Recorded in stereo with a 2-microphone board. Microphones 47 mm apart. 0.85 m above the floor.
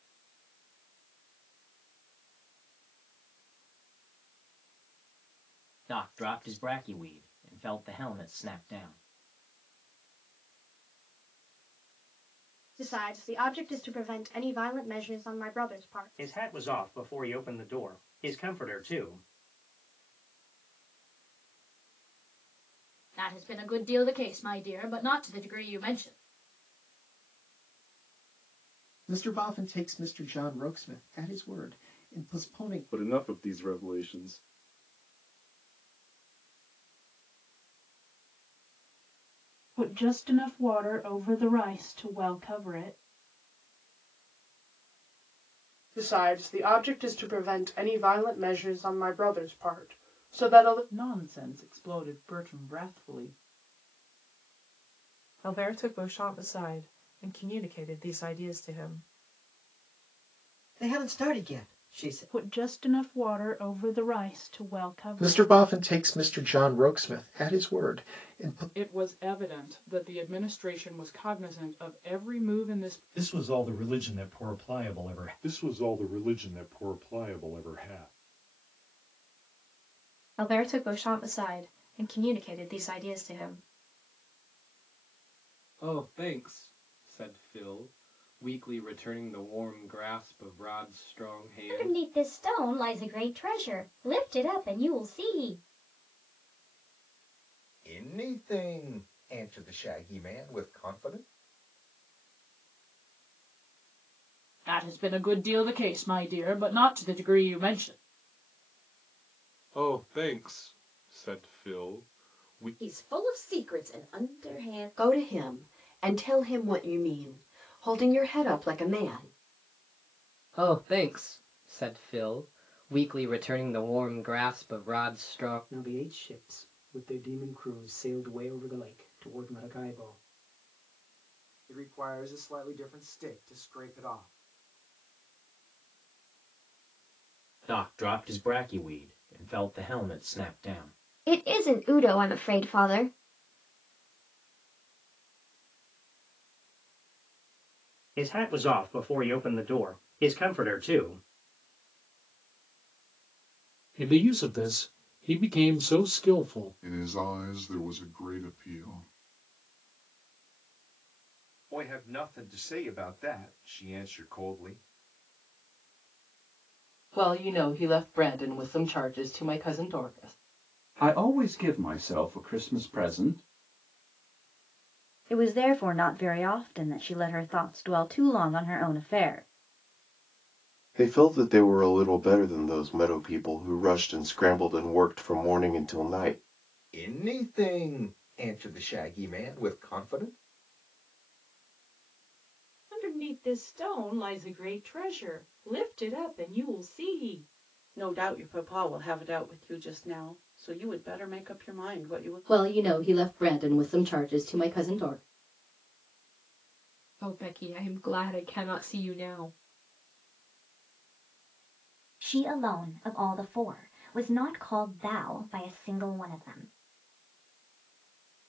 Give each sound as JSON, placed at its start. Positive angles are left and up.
{"t": 5.9, "sound": "a man speaking", "side_deg": -5, "distance_m": 0.9}
{"t": 12.8, "sound": "a woman speaking", "side_deg": -10, "distance_m": 1.3}
{"t": 16.2, "sound": "a man speaking", "side_deg": 40, "distance_m": 1.1}
{"t": 23.2, "sound": "a woman speaking", "side_deg": 50, "distance_m": 1.5}
{"t": 29.1, "sound": "a man speaking", "side_deg": 55, "distance_m": 1.1}
{"t": 32.9, "sound": "a man speaking", "side_deg": 20, "distance_m": 0.9}
{"t": 39.8, "sound": "a woman speaking", "side_deg": -30, "distance_m": 1.7}
{"t": 46.0, "sound": "a woman speaking", "side_deg": -55, "distance_m": 1.5}
{"t": 50.9, "sound": "a woman speaking", "side_deg": -45, "distance_m": 1.2}
{"t": 55.4, "sound": "a woman speaking", "side_deg": 55, "distance_m": 0.7}
{"t": 60.8, "sound": "a man speaking", "side_deg": -20, "distance_m": 2.0}
{"t": 62.3, "sound": "a woman speaking", "side_deg": 15, "distance_m": 0.6}
{"t": 65.2, "sound": "a man speaking", "side_deg": -30, "distance_m": 0.7}
{"t": 68.8, "sound": "a woman speaking", "side_deg": -25, "distance_m": 0.7}
{"t": 73.2, "sound": "a man speaking", "side_deg": -20, "distance_m": 1.9}
{"t": 75.4, "sound": "a man speaking", "side_deg": -15, "distance_m": 1.6}
{"t": 80.4, "sound": "a woman speaking", "side_deg": -5, "distance_m": 1.0}
{"t": 85.8, "sound": "a man speaking", "side_deg": 55, "distance_m": 1.2}
{"t": 91.7, "sound": "a woman speaking", "side_deg": -10, "distance_m": 2.0}
{"t": 97.8, "sound": "a man speaking", "side_deg": 35, "distance_m": 1.5}
{"t": 104.7, "sound": "a woman speaking", "side_deg": -65, "distance_m": 1.3}
{"t": 109.8, "sound": "a man speaking", "side_deg": 0, "distance_m": 0.6}
{"t": 112.8, "sound": "a woman speaking", "side_deg": -15, "distance_m": 1.8}
{"t": 115.0, "sound": "a woman speaking", "side_deg": -5, "distance_m": 1.7}
{"t": 120.6, "sound": "a man speaking", "side_deg": -20, "distance_m": 0.6}
{"t": 125.7, "sound": "a man speaking", "side_deg": -30, "distance_m": 1.3}
{"t": 131.7, "sound": "a man speaking", "side_deg": -10, "distance_m": 1.9}
{"t": 137.7, "sound": "a man speaking", "side_deg": -5, "distance_m": 1.5}
{"t": 141.3, "sound": "a woman speaking", "side_deg": 35, "distance_m": 0.6}
{"t": 148.2, "sound": "a man speaking", "side_deg": -20, "distance_m": 1.1}
{"t": 154.0, "sound": "a man speaking", "side_deg": -10, "distance_m": 1.0}
{"t": 156.8, "sound": "a man speaking", "side_deg": -10, "distance_m": 1.1}
{"t": 161.7, "sound": "a man speaking", "side_deg": -5, "distance_m": 1.8}
{"t": 167.2, "sound": "a woman speaking", "side_deg": 45, "distance_m": 1.5}
{"t": 171.0, "sound": "a man speaking", "side_deg": -45, "distance_m": 1.1}
{"t": 175.3, "sound": "a woman speaking", "side_deg": 25, "distance_m": 0.6}
{"t": 181.0, "sound": "a man speaking", "side_deg": 5, "distance_m": 1.2}
{"t": 186.9, "sound": "a man speaking", "side_deg": 35, "distance_m": 1.2}
{"t": 192.9, "sound": "a woman speaking", "side_deg": -20, "distance_m": 1.8}
{"t": 198.0, "sound": "a woman speaking", "side_deg": -20, "distance_m": 1.8}
{"t": 202.5, "sound": "a woman speaking", "side_deg": -5, "distance_m": 1.4}
{"t": 207.2, "sound": "a woman speaking", "side_deg": 30, "distance_m": 0.6}
{"t": 212.2, "sound": "a woman speaking", "side_deg": -35, "distance_m": 1.0}